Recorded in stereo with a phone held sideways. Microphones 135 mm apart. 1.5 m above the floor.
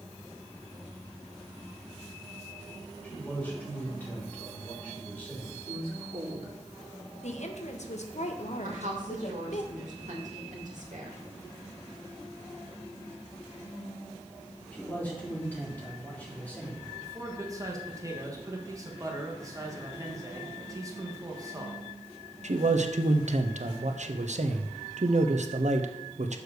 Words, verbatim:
What was it intent on what she was saying? It was cold. The entrance was quite large. Our house is yours, and there's plenty and to spare. She was too intent on what she was saying. Four good-sized potatoes, put a piece of butter the size of a hen's egg, a teaspoonful of salt. She was too intent on what she was saying to notice the light which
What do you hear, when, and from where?
3.0 s a man speaking: 15° left (ahead or behind), 3.5 m
5.7 s a woman speaking: 60° right (ahead or behind), 3 m
7.2 s a woman speaking: 65° left (ahead or behind), 1.1 m
8.6 s a woman speaking: 85° right, 2.5 m
14.7 s a man speaking: 15° left (ahead or behind), 3 m
17.0 s a man speaking: 25° right (ahead or behind), 1.5 m
22.4 s a man speaking: 70° right (ahead or behind), 0.8 m